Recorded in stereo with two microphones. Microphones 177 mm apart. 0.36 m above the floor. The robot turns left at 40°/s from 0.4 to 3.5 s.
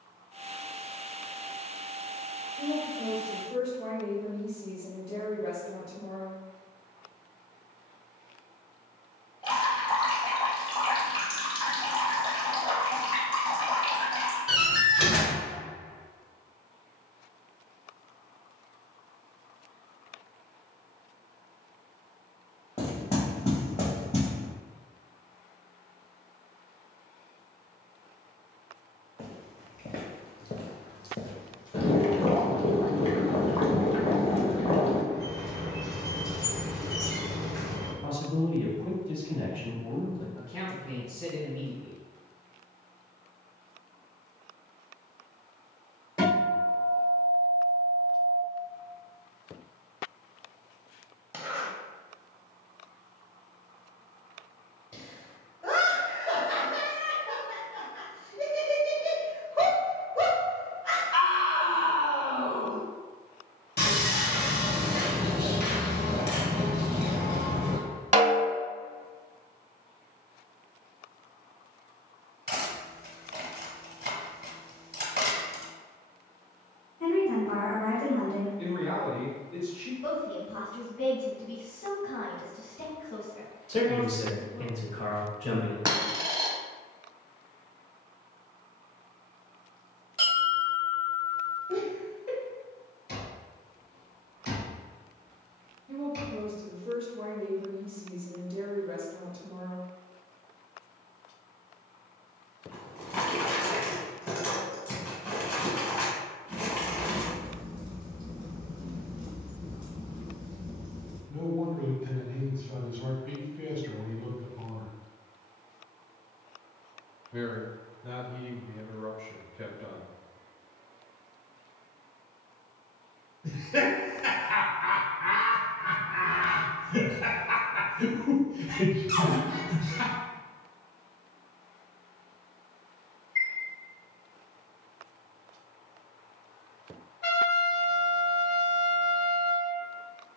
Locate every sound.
2.6 s a woman speaking: 75° left, 2.0 m; by 6.4 s 40° left, 2.0 m
9.4 s dripping: 25° left (ahead or behind), 1.4 m
14.5 s a door slam: 5° right (ahead or behind), 0.8 m
22.8 s knocking: 40° left (ahead or behind), 1.1 m
29.2 s footsteps: 35° left (ahead or behind), 1.3 m
31.7 s boiling: 35° left (ahead or behind), 0.6 m
35.1 s a squeak: 20° left (ahead or behind), 1.4 m
38.0 s a man speaking: 30° left (ahead or behind), 1.5 m
40.4 s a man speaking: 10° left (ahead or behind), 2.0 m
46.2 s a guitar: 25° left (ahead or behind), 1.5 m
51.3 s a zipper: 10° right (ahead or behind), 0.6 m
54.9 s laughter: 10° left (ahead or behind), 1.7 m
61.1 s a scream: 25° left (ahead or behind), 1.0 m
63.8 s sawing: 65° left (ahead or behind), 1.5 m
68.1 s a snare drum: 40° right (ahead or behind), 0.5 m
72.5 s cutlery clinking: 65° right (ahead or behind), 1.2 m
77.0 s a woman speaking: 40° left (ahead or behind), 1.4 m
78.6 s a man speaking: 35° left (ahead or behind), 1.9 m
80.0 s a woman speaking: 55° left (ahead or behind), 1.9 m
83.7 s a man speaking: 40° left (ahead or behind), 1.1 m
85.8 s a dropped coin: 25° right (ahead or behind), 0.6 m
90.2 s a bell: 30° left (ahead or behind), 1.9 m
91.7 s laughter: 45° left (ahead or behind), 1.5 m
93.1 s an alarm clock: 65° left (ahead or behind), 1.1 m
95.9 s a woman speaking: 30° right (ahead or behind), 0.9 m
102.7 s a drawer: 15° left (ahead or behind), 1.1 m
106.7 s a crack: 5° right (ahead or behind), 1.4 m
111.3 s a man speaking: 10° left (ahead or behind), 1.7 m
117.3 s a man speaking: centre (ahead or behind), 1.6 m
123.4 s laughter: 10° left (ahead or behind), 1.0 m
129.1 s a cupboard door: 65° right (ahead or behind), 0.9 m
133.3 s a chime: 20° left (ahead or behind), 1.5 m
137.2 s a trumpet: 75° left (ahead or behind), 0.7 m